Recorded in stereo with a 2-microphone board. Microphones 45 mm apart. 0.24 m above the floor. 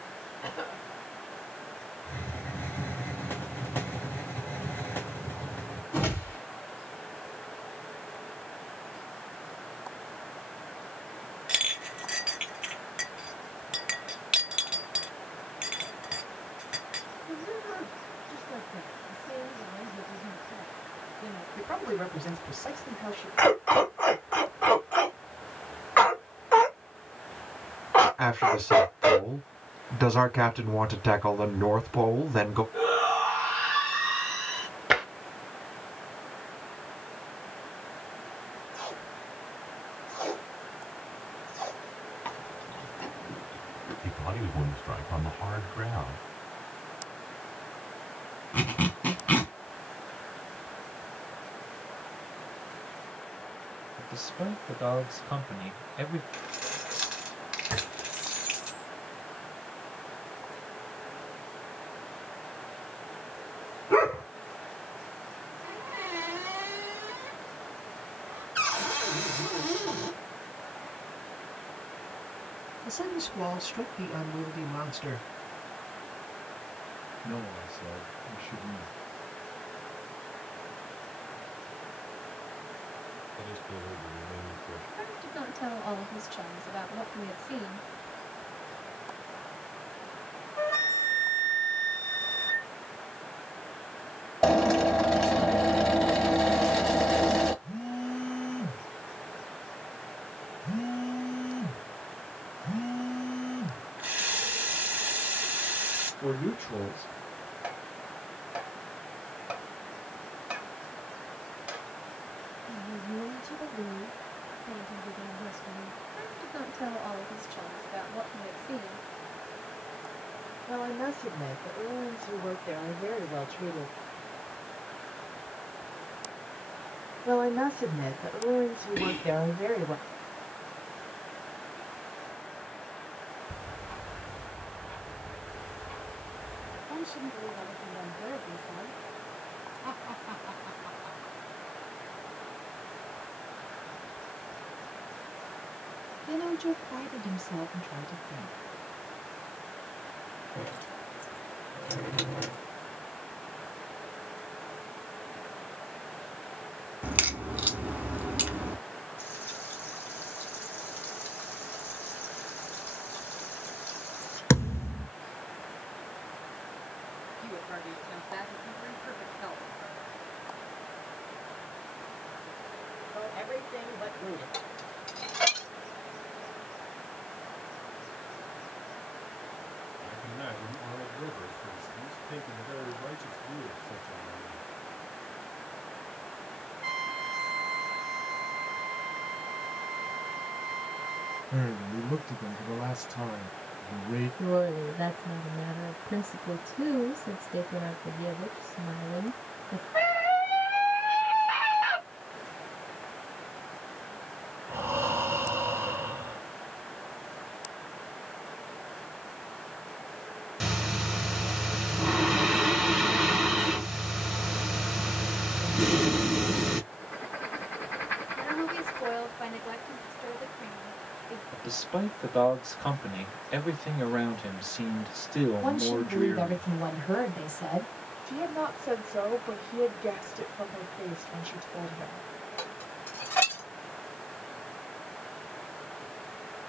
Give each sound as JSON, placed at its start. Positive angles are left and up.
{"t": 0.4, "sound": "a cough", "side_deg": 30, "distance_m": 2.0}
{"t": 2.0, "sound": "a hiss", "side_deg": 50, "distance_m": 1.2}
{"t": 5.9, "sound": "a whoosh", "side_deg": 40, "distance_m": 1.8}
{"t": 11.5, "sound": "a clink", "side_deg": -15, "distance_m": 0.6}
{"t": 17.3, "sound": "a woman speaking", "side_deg": 10, "distance_m": 1.2}
{"t": 21.6, "sound": "a man speaking", "side_deg": 15, "distance_m": 1.9}
{"t": 23.4, "sound": "a dog barking", "side_deg": 40, "distance_m": 1.3}
{"t": 28.2, "sound": "a man speaking", "side_deg": 10, "distance_m": 1.7}
{"t": 32.7, "sound": "a shout", "side_deg": 10, "distance_m": 2.0}
{"t": 34.9, "sound": "tapping", "side_deg": -5, "distance_m": 0.5}
{"t": 38.7, "sound": "tape being pulled", "side_deg": 25, "distance_m": 1.6}
{"t": 42.2, "sound": "chewing", "side_deg": 40, "distance_m": 1.0}
{"t": 44.0, "sound": "a man speaking", "side_deg": 35, "distance_m": 2.0}
{"t": 48.5, "sound": "a zipper", "side_deg": 40, "distance_m": 0.8}
{"t": 54.0, "sound": "a man speaking", "side_deg": -5, "distance_m": 1.0}
{"t": 56.3, "sound": "keys jangling", "side_deg": -15, "distance_m": 1.1}
{"t": 57.7, "sound": "a clink", "side_deg": -30, "distance_m": 0.6}
{"t": 63.9, "sound": "a dog barking", "side_deg": 60, "distance_m": 1.7}
{"t": 65.6, "sound": "a squeak", "side_deg": -55, "distance_m": 0.8}
{"t": 68.5, "sound": "a cupboard door", "side_deg": 30, "distance_m": 1.7}
{"t": 72.8, "sound": "a man speaking", "side_deg": 10, "distance_m": 2.0}
{"t": 77.2, "sound": "a man speaking", "side_deg": -15, "distance_m": 1.4}
{"t": 83.4, "sound": "a man speaking", "side_deg": 30, "distance_m": 1.7}
{"t": 85.0, "sound": "a woman speaking", "side_deg": 5, "distance_m": 1.2}
{"t": 90.6, "sound": "a flute", "side_deg": 80, "distance_m": 0.7}
{"t": 94.4, "sound": "a drill", "side_deg": 10, "distance_m": 0.9}
{"t": 97.6, "sound": "a phone buzzing", "side_deg": 25, "distance_m": 0.8}
{"t": 104.0, "sound": "a running tap", "side_deg": -35, "distance_m": 0.7}
{"t": 106.2, "sound": "a man speaking", "side_deg": 45, "distance_m": 2.0}
{"t": 107.6, "sound": "tapping", "side_deg": -25, "distance_m": 0.7}
{"t": 112.7, "sound": "a woman speaking", "side_deg": 20, "distance_m": 1.6}
{"t": 116.2, "sound": "a woman speaking", "side_deg": -15, "distance_m": 1.5}
{"t": 120.7, "sound": "a woman speaking", "side_deg": 30, "distance_m": 1.3}
{"t": 127.2, "sound": "a woman speaking", "side_deg": -30, "distance_m": 1.2}
{"t": 129.0, "sound": "whispering", "side_deg": 40, "distance_m": 1.2}
{"t": 133.5, "sound": "ticking", "side_deg": 35, "distance_m": 1.9}
{"t": 136.9, "sound": "a woman speaking", "side_deg": -20, "distance_m": 1.1}
{"t": 139.8, "sound": "laughter", "side_deg": -30, "distance_m": 1.7}
{"t": 146.2, "sound": "a woman speaking", "side_deg": 10, "distance_m": 1.0}
{"t": 150.6, "sound": "dripping", "side_deg": 40, "distance_m": 1.9}
{"t": 157.0, "sound": "a crack", "side_deg": -40, "distance_m": 0.6}
{"t": 159.2, "sound": "frying", "side_deg": 45, "distance_m": 2.0}
{"t": 164.5, "sound": "a thud", "side_deg": 85, "distance_m": 0.7}
{"t": 167.4, "sound": "a woman speaking", "side_deg": 5, "distance_m": 1.9}
{"t": 173.1, "sound": "a man speaking", "side_deg": 15, "distance_m": 1.2}
{"t": 174.5, "sound": "dishes clattering", "side_deg": 20, "distance_m": 1.0}
{"t": 180.0, "sound": "a man speaking", "side_deg": 0, "distance_m": 1.3}
{"t": 186.8, "sound": "a trumpet", "side_deg": -5, "distance_m": 1.1}
{"t": 191.5, "sound": "a man speaking", "side_deg": -10, "distance_m": 1.1}
{"t": 194.4, "sound": "a woman speaking", "side_deg": -30, "distance_m": 1.4}
{"t": 199.9, "sound": "a scream", "side_deg": 45, "distance_m": 1.8}
{"t": 204.7, "sound": "breathing", "side_deg": -65, "distance_m": 0.7}
{"t": 210.6, "sound": "breathing", "side_deg": 0, "distance_m": 0.8}
{"t": 216.9, "sound": "writing", "side_deg": 55, "distance_m": 2.0}
{"t": 218.4, "sound": "a woman speaking", "side_deg": 25, "distance_m": 1.7}
{"t": 221.5, "sound": "a man speaking", "side_deg": 15, "distance_m": 1.1}
{"t": 225.6, "sound": "a woman speaking", "side_deg": 25, "distance_m": 1.3}
{"t": 228.3, "sound": "a woman speaking", "side_deg": -20, "distance_m": 1.0}
{"t": 232.6, "sound": "dishes clattering", "side_deg": 50, "distance_m": 1.2}